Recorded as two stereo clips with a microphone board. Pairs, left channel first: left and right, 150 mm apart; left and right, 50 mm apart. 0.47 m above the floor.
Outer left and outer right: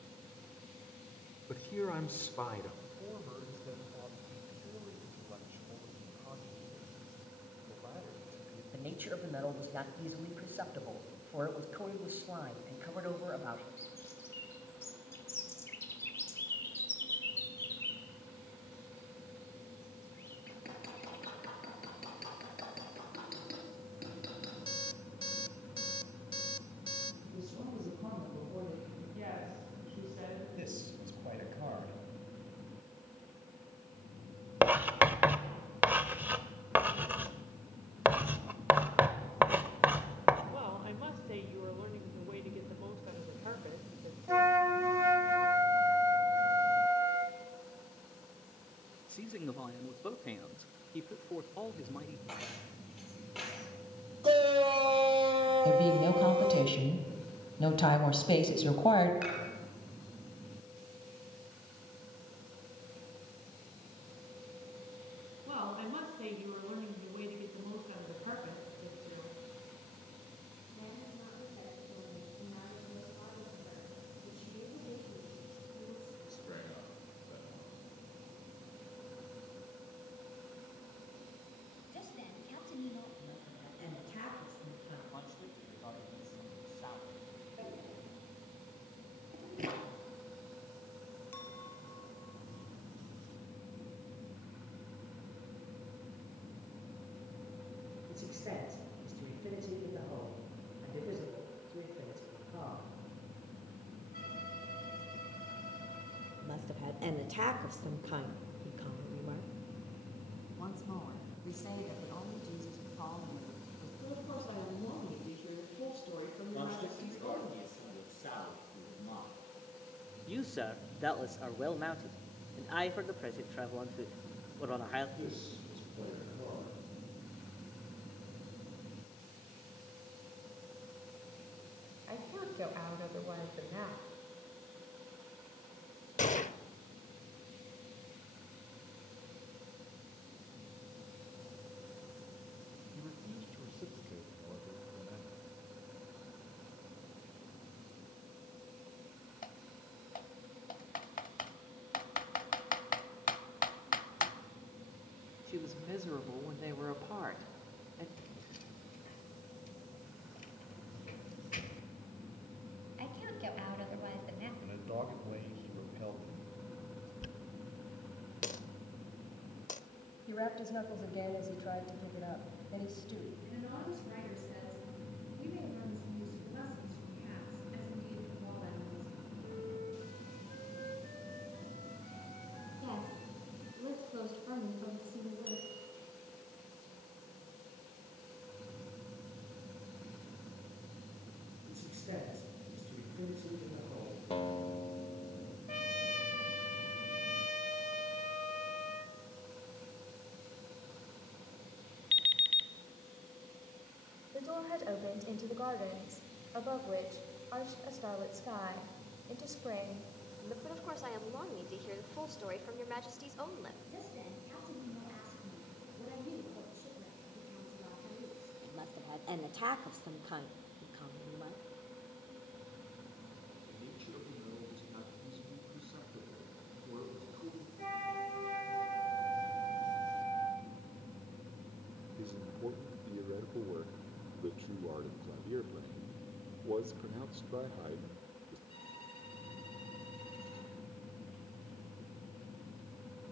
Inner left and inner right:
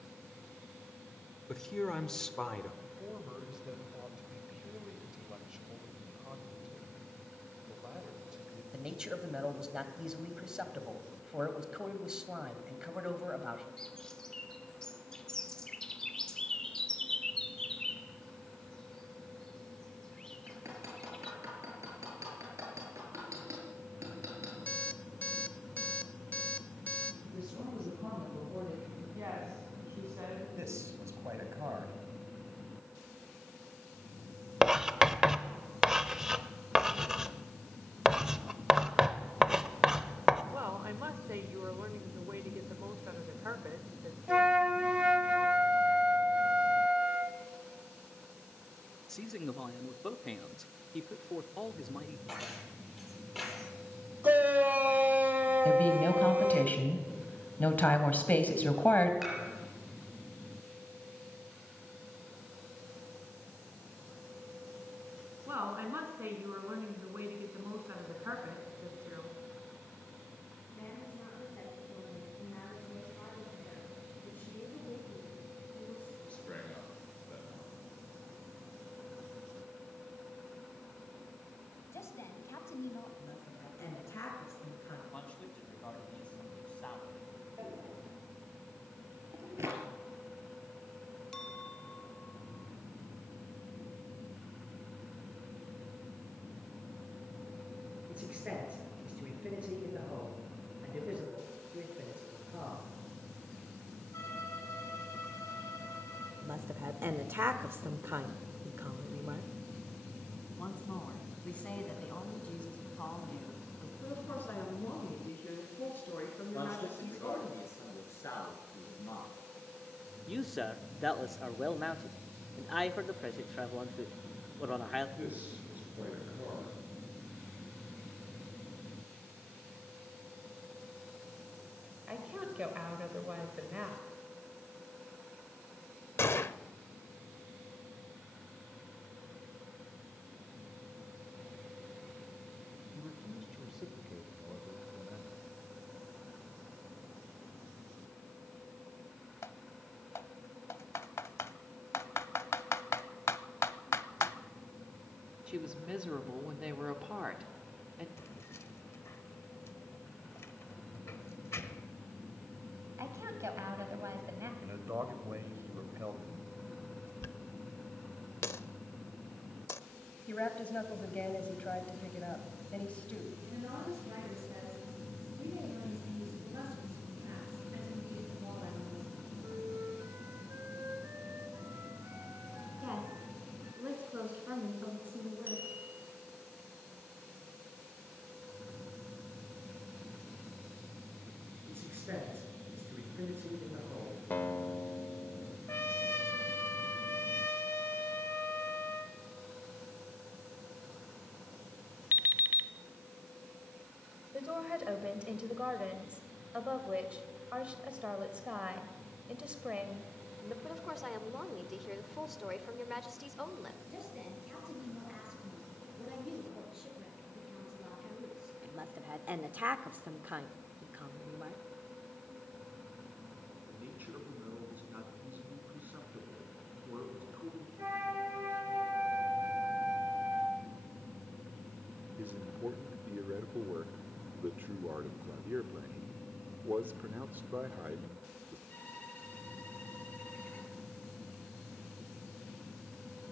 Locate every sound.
1.5 s a man speaking: 10° left (ahead or behind), 1.4 m
2.8 s a man speaking: 15° right (ahead or behind), 2.5 m
8.7 s a man speaking: 15° right (ahead or behind), 2.5 m
13.8 s a bird: 15° left (ahead or behind), 1.4 m
20.5 s hammering: 75° right (ahead or behind), 7 m
24.7 s an alarm clock: 30° left (ahead or behind), 0.9 m
27.2 s a woman speaking: 40° right (ahead or behind), 9 m
29.1 s a woman speaking: 60° right (ahead or behind), 3.5 m
30.6 s a man speaking: 65° right (ahead or behind), 3.5 m
34.6 s writing: 10° right (ahead or behind), 0.9 m
40.5 s a woman speaking: 50° right (ahead or behind), 1.6 m
44.3 s a flute: 20° right (ahead or behind), 0.8 m
49.1 s a man speaking: 10° left (ahead or behind), 0.7 m
52.3 s keys jangling: 5° right (ahead or behind), 9 m
54.2 s a shout: 35° right (ahead or behind), 2 m
55.6 s a woman speaking: 35° left (ahead or behind), 3 m
59.2 s dishes clattering: 5° right (ahead or behind), 6.5 m
65.5 s a woman speaking: 50° right (ahead or behind), 4.5 m
70.7 s a woman speaking: 35° left (ahead or behind), 4.5 m
76.2 s a man speaking: 25° left (ahead or behind), 7 m
81.9 s a woman speaking: 65° left (ahead or behind), 3 m
83.2 s a woman speaking: 60° left (ahead or behind), 6 m
85.1 s a man speaking: 25° left (ahead or behind), 3.5 m
87.6 s a drawer: 65° right (ahead or behind), 3 m
91.3 s a clink: 15° left (ahead or behind), 2 m
98.1 s a man speaking: 25° right (ahead or behind), 9 m
104.1 s a violin: 75° left (ahead or behind), 5 m
106.4 s a woman speaking: 50° right (ahead or behind), 1.1 m
110.6 s a woman speaking: 25° left (ahead or behind), 3.5 m
114.0 s a woman speaking: 40° left (ahead or behind), 5.5 m
116.5 s a man speaking: 60° left (ahead or behind), 7 m
120.3 s a man speaking: centre (ahead or behind), 0.7 m
125.2 s a man speaking: 35° right (ahead or behind), 8 m
132.1 s a woman speaking: 25° right (ahead or behind), 2 m
136.2 s a gunshot: 55° left (ahead or behind), 0.6 m
142.9 s a man speaking: 10° right (ahead or behind), 1.3 m
149.4 s typing on a keyboard: 65° left (ahead or behind), 0.7 m
155.5 s a woman speaking: 20° right (ahead or behind), 1.3 m
158.2 s keys jangling: 60° left (ahead or behind), 1.3 m
163.0 s a woman speaking: 70° right (ahead or behind), 2.5 m
164.6 s a man speaking: 60° right (ahead or behind), 1.7 m
167.2 s a dropped coin: 60° left (ahead or behind), 0.5 m
170.3 s a woman speaking: 30° left (ahead or behind), 2.5 m
173.4 s a woman speaking: 80° right, 9 m
179.4 s a flute: 70° right (ahead or behind), 3 m
182.8 s a woman speaking: 35° right (ahead or behind), 6 m
185.5 s a clink: 40° right (ahead or behind), 4.5 m
191.7 s a man speaking: 45° right (ahead or behind), 8 m
194.3 s a guitar: 40° left (ahead or behind), 0.7 m
195.7 s a trumpet: 60° left (ahead or behind), 1.8 m
202.1 s an alarm clock: 45° right (ahead or behind), 0.6 m
204.3 s a woman speaking: 20° right (ahead or behind), 2.5 m
210.6 s a woman speaking: centre (ahead or behind), 1.5 m
213.9 s a woman speaking: 15° right (ahead or behind), 8 m
218.6 s a woman speaking: 35° right (ahead or behind), 1.1 m
223.7 s a man speaking: 35° right (ahead or behind), 4.5 m
227.8 s a flute: 55° right (ahead or behind), 7.5 m
232.2 s a man speaking: 40° right (ahead or behind), 0.9 m
238.7 s a violin: 35° left (ahead or behind), 7 m